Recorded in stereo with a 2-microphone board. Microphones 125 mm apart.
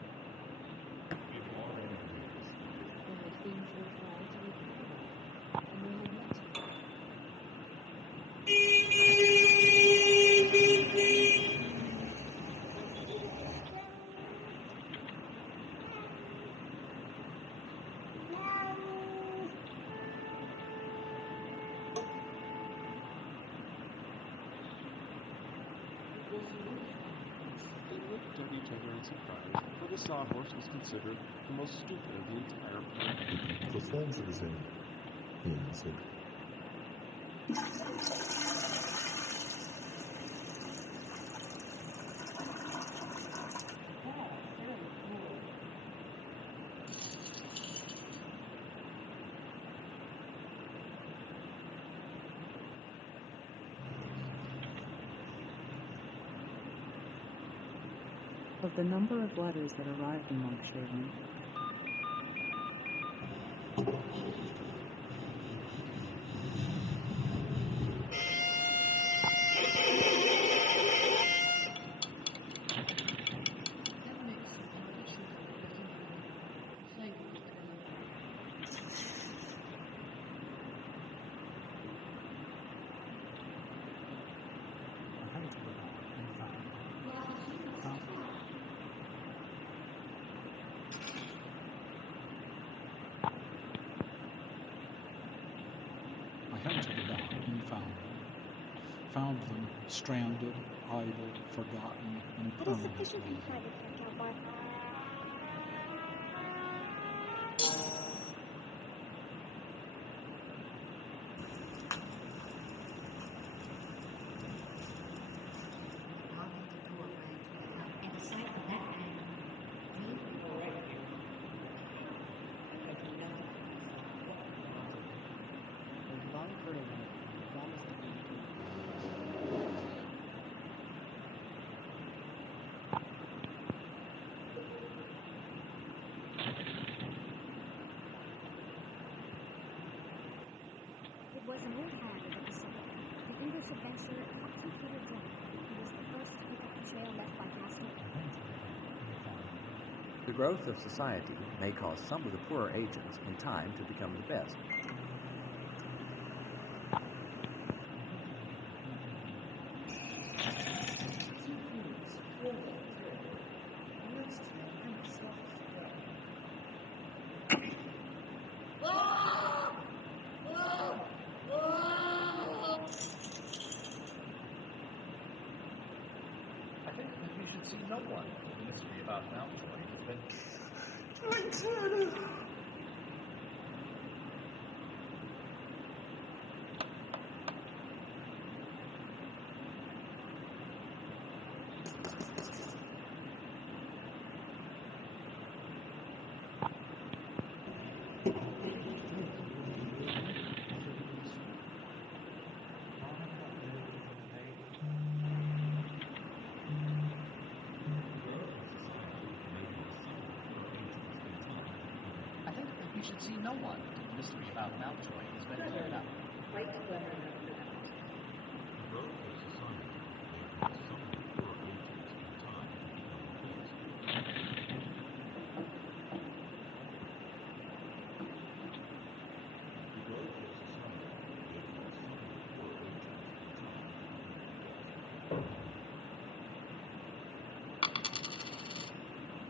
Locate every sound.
1.3 s a man speaking: 80° right, 5 m
3.1 s a woman speaking: 35° right (ahead or behind), 1.7 m
6.5 s a piano: centre (ahead or behind), 6.5 m
8.5 s a car horn: 55° right (ahead or behind), 5 m
13.7 s a cat meowing: 55° right (ahead or behind), 1.7 m
19.9 s a flute: 75° right (ahead or behind), 6 m
22.0 s a bell: 55° right (ahead or behind), 0.7 m
26.1 s a woman speaking: 55° right (ahead or behind), 8 m
27.9 s a man speaking: 40° left (ahead or behind), 0.9 m
33.3 s a man speaking: 25° right (ahead or behind), 2 m
37.5 s a toilet flushing: 20° left (ahead or behind), 1.2 m
43.9 s a woman speaking: 55° right (ahead or behind), 3.5 m
46.9 s keys jangling: 45° right (ahead or behind), 2 m
53.8 s footsteps: 40° left (ahead or behind), 0.9 m; by 58.5 s 65° right (ahead or behind), 6 m
58.6 s a woman speaking: 20° right (ahead or behind), 0.6 m
61.5 s a ringtone: 5° left (ahead or behind), 2.5 m
63.2 s cutlery clinking: 55° right (ahead or behind), 9.5 m
68.1 s a violin: 75° left (ahead or behind), 1.0 m
71.8 s cutlery clinking: 40° left (ahead or behind), 0.6 m
74.0 s a woman speaking: 40° right (ahead or behind), 6 m
78.7 s an explosion: 55° right (ahead or behind), 4 m
85.2 s a man speaking: 25° left (ahead or behind), 1.3 m
87.0 s a woman speaking: 55° right (ahead or behind), 10 m
90.9 s a camera shutter: 70° right (ahead or behind), 9.5 m
96.5 s a man speaking: centre (ahead or behind), 1.2 m
102.6 s a woman speaking: 65° left (ahead or behind), 1.5 m
104.4 s a trumpet: 60° right (ahead or behind), 7.5 m
107.6 s a chime: 40° left (ahead or behind), 1.9 m
111.4 s ticking: 30° left (ahead or behind), 1.1 m
116.2 s a woman speaking: 25° right (ahead or behind), 7 m
118.0 s a woman speaking: 75° right (ahead or behind), 7.5 m
120.2 s a woman speaking: 80° right, 9.5 m
126.1 s a man speaking: 35° left (ahead or behind), 0.6 m
128.6 s a microwave: 5° right (ahead or behind), 0.5 m
134.6 s a cowbell: 20° right (ahead or behind), 8 m
141.3 s a woman speaking: 20° right (ahead or behind), 0.6 m
148.0 s a man speaking: 20° right (ahead or behind), 4.5 m
150.3 s a man speaking: 25° left (ahead or behind), 0.6 m
154.7 s a microwave: 20° left (ahead or behind), 0.7 m
158.0 s a man speaking: 65° right (ahead or behind), 7 m
159.9 s a running tap: 15° left (ahead or behind), 3 m
161.4 s a man speaking: 25° right (ahead or behind), 7.5 m
167.5 s hammering: 20° left (ahead or behind), 1.7 m
168.8 s a scream: 40° left (ahead or behind), 3.5 m
172.9 s keys jangling: 55° right (ahead or behind), 1.3 m
176.9 s a man speaking: 15° right (ahead or behind), 3 m
180.3 s a sneeze: 20° left (ahead or behind), 0.7 m
186.8 s knocking: 50° right (ahead or behind), 0.5 m
191.8 s writing: 25° right (ahead or behind), 4.5 m
197.7 s cutlery clinking: 60° right (ahead or behind), 7.5 m
199.1 s a man speaking: 35° right (ahead or behind), 5.5 m
203.0 s a man speaking: 20° right (ahead or behind), 4.5 m
204.6 s a phone buzzing: 30° right (ahead or behind), 3.5 m
208.1 s a man speaking: 75° right (ahead or behind), 6 m
212.5 s a man speaking: 10° right (ahead or behind), 3 m
215.6 s a woman speaking: 15° right (ahead or behind), 8.5 m
218.8 s a man speaking: 45° left (ahead or behind), 2.5 m
225.3 s knocking: 35° right (ahead or behind), 3 m
229.9 s a man speaking: 65° right (ahead or behind), 5.5 m
235.3 s a thud: 55° left (ahead or behind), 0.8 m
237.8 s a dropped coin: 45° left (ahead or behind), 0.6 m